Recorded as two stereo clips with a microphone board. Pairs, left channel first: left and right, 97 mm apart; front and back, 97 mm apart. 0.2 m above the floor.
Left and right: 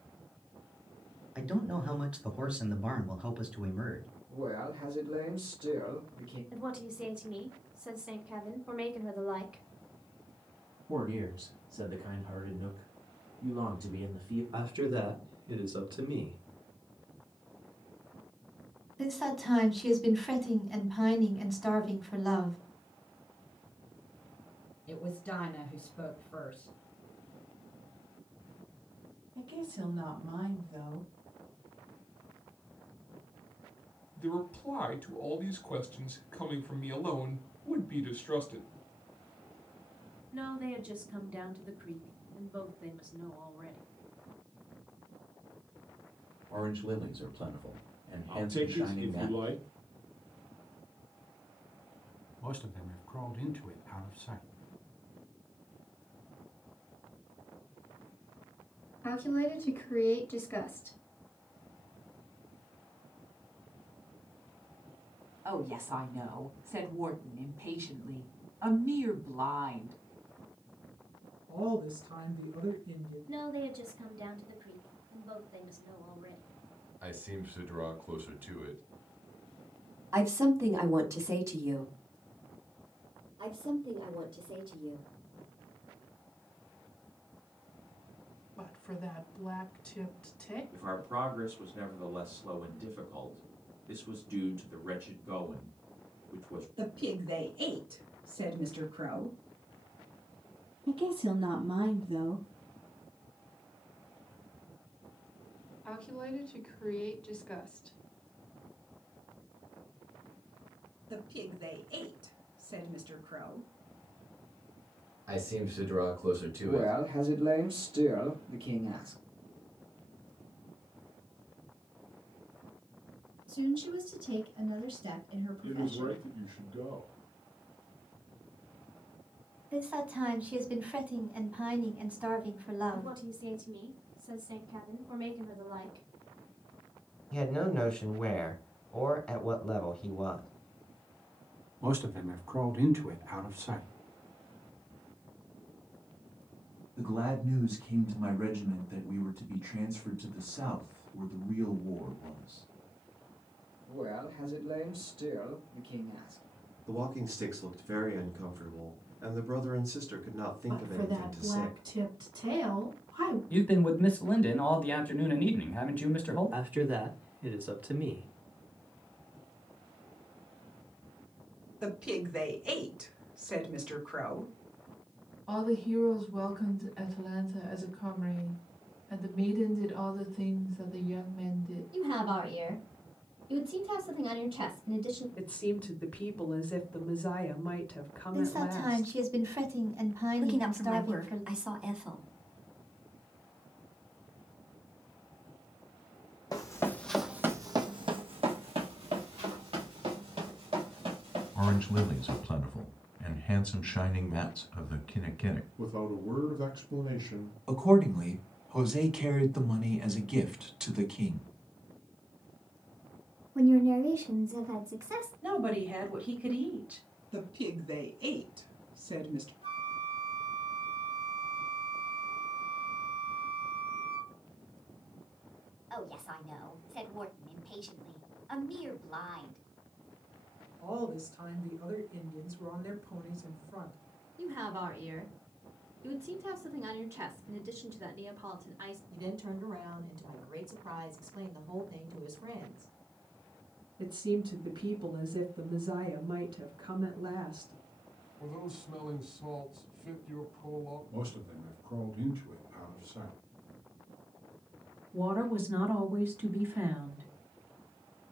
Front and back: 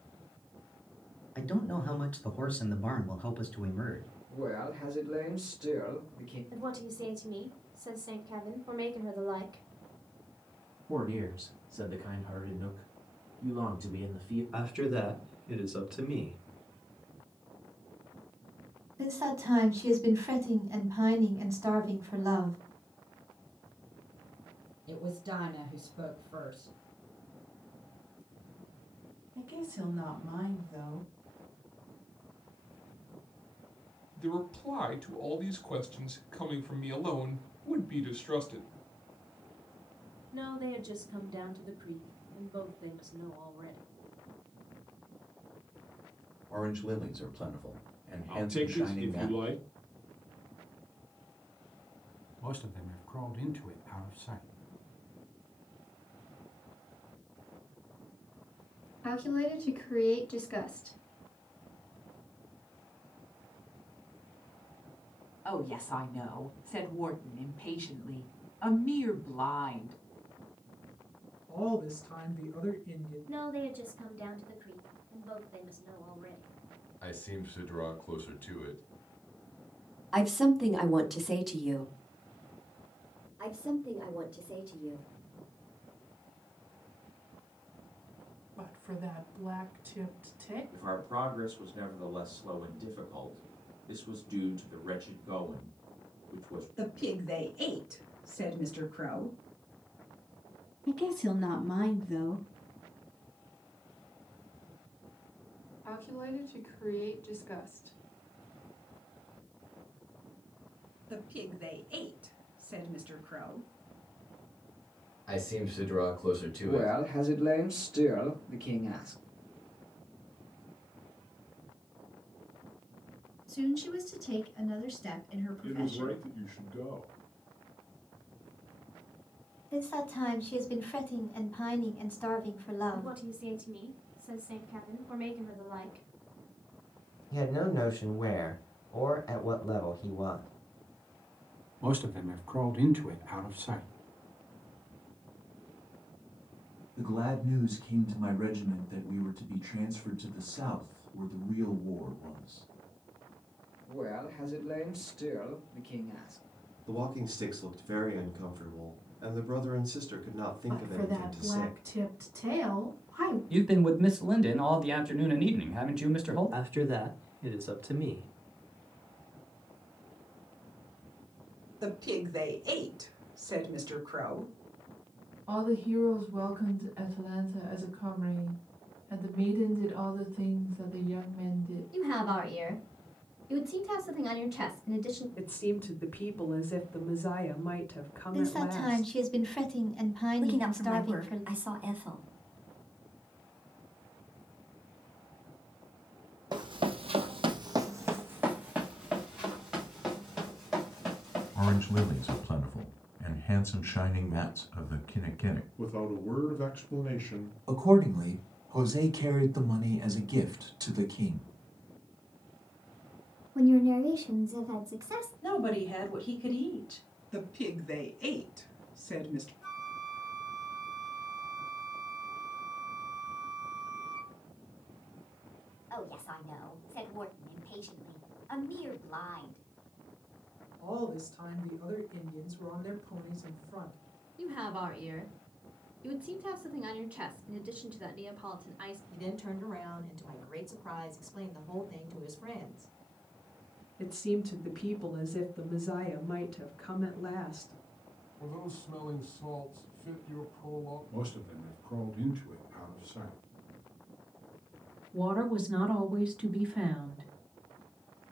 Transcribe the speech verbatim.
I don't know how much the horse in the barn will help us to emerge. Well, has it lain still, the king? And what do you say to me, says Saint Kevin, for making her the like? Four years, said the kind-hearted Nook. You long to be in the field. After that, it is up to me. Since that time, she has been fretting and pining and starving for love. It was Dinah who spoke first. I guess he'll not mind, though. The reply to all these questions coming from me alone would be distrusted. No, they had just come down to the creek, and both they must know already. Orange lilies are plentiful, and I'll handsome take shining this if you like. Most of them have crawled into it out of sight. Calculated to create disgust. Oh, yes, I know, said Wharton impatiently. A mere blind. All this time the other Indian... No, they had just come down to the creek, and both they must know already. I seem to draw closer to it. I've something I want to say to you. I've something I want to say to you. But for that black-tipped tick? If our progress was nevertheless slow and difficult, this was due to the wretched Gowan, which was... The pig they ate, said Mister Crow. I guess he'll not mind, though. Calculated to create disgust. The pig they ate, said Mister Crow. I seem to draw closer to it. Well, has it lain still? The king asked. Soon she was to take another step in her profession. It is right that you should go. Since that time she has been fretting and pining and starving for love. And what do you say to me, says Saint Kevin, for making her the like? He had no notion where or at what level he was. Most of them have crawled into it out of sight. The glad news came to my regiment that we were to be transferred to the south, where the real war was. Well, has it lain still? The king asked. The walking sticks looked very uncomfortable, and the brother and sister could not think but of anything to say. For that black-tipped tail, I... You've been with Miss Linden all the afternoon and evening, haven't you, Mister Holt? After that, it is up to me. The pig they ate, said Mister Crow. All the heroes welcomed Atalanta as a comrade, and the maiden did all the things that the young men did. You have our ear. You would seem to have something on your chest in addition. It seemed to the people as if the Messiah might have come Since at last. Since that time she has been fretting and pining. Looking up from my work, for... I saw Ethel. Orange lilies are plentiful, and handsome shining mats of the kinnikinnick. Without a word of explanation. Accordingly, Jose carried the money as a gift to the king. When your narrations have had success... Nobody had what he could eat. The pig they ate, said Mister Oh, yes, I know, said Wharton impatiently. A mere blind. All this time the other Indians were on their ponies in front. You have our ear. You would seem to have something on your chest in addition to that Neapolitan ice. He then turned around and to my great surprise explained the whole thing to his friends. It seemed to the people as if the Messiah might have come at last. Were those smelling salts fit your prologue? Most of them have crawled into it out of sight. Water was not always to be found.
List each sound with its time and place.
1.4 s a man speaking: 35° right, 1.0 m
4.3 s a man speaking: 100° right, 3 m
6.5 s a woman speaking: 165° right, 1.7 m
10.9 s a man speaking: 125° right, 3 m
14.5 s a man speaking: 100° right, 2 m
19.0 s a woman speaking: straight behind, 1.2 m
24.9 s a woman speaking: 160° left, 2 m
29.4 s a woman speaking: 120° right, 3 m
34.2 s a man speaking: 60° left, 1.2 m
40.3 s a woman speaking: 160° right, 1.6 m
46.5 s a man speaking: 105° right, 3.5 m
48.3 s a man speaking: 100° right, 1.4 m
52.4 s a man speaking: 40° left, 1.0 m
59.0 s a woman speaking: 65° left, 1.5 m
65.5 s a woman speaking: 60° right, 1.7 m
71.5 s a woman speaking: 80° right, 3 m
73.3 s a woman speaking: 115° right, 2 m
77.0 s a man speaking: 45° right, 1.0 m
80.1 s a woman speaking: 95° right, 1.1 m
83.4 s a woman speaking: 105° right, 3.5 m
88.6 s a woman speaking: 150° left, 1.3 m
90.7 s a man speaking: 135° right, 2 m
96.8 s a woman speaking: 100° right, 3.5 m
100.9 s a woman speaking: 90° right, 4 m
105.8 s a woman speaking: 25° left, 1.0 m
111.1 s a woman speaking: 110° right, 1.9 m
115.3 s a man speaking: 80° right, 1.9 m
116.6 s a man speaking: 100° right, 4 m
123.5 s a woman speaking: 90° right, 3 m
125.6 s a man speaking: 90° right, 3 m
129.7 s a woman speaking: 40° right, 1.5 m
132.9 s a woman speaking: 110° right, 1.7 m
137.3 s a man speaking: 20° left, 1.1 m
141.8 s a man speaking: 130° right, 1.3 m
147.0 s a man speaking: 140° right, 2 m
153.9 s a man speaking: 95° right, 3 m
156.9 s a man speaking: 145° right, 2 m
160.7 s a woman speaking: 115° right, 3 m
163.5 s a man speaking: 115° left, 1.0 m
166.5 s a man speaking: 145° right, 1.1 m
171.8 s a woman speaking: 165° right, 1.8 m
175.5 s a woman speaking: 175° left, 1.6 m
181.9 s a woman speaking: 95° right, 4 m
185.4 s a woman speaking: 40° left, 1.1 m
188.3 s a woman speaking: 80° right, 1.0 m
190.4 s a woman speaking: 150° right, 1.0 m
196.5 s running footsteps: 140° left, 0.7 m; by 202.4 s 90° right, 4 m
201.6 s a man speaking: 25° left, 1.3 m
205.8 s a man speaking: 70° right, 2.5 m
207.7 s a man speaking: 170° right, 1.3 m
213.6 s a woman speaking: 140° right, 1.6 m
215.4 s a woman speaking: 50° right, 1.4 m
217.3 s a woman speaking: 85° right, 3 m
219.6 s a flute: 90° right, 2 m
225.9 s a woman speaking: 5° right, 1.2 m
230.8 s a woman speaking: 140° right, 2 m
234.4 s a woman speaking: 120° right, 1.5 m
239.1 s a woman speaking: 90° right, 2 m
244.0 s a woman speaking: 85° right, 2.5 m
248.4 s a man speaking: 20° right, 1.3 m
251.1 s a man speaking: 105° right, 2.5 m
255.1 s a woman speaking: 120° right, 1.1 m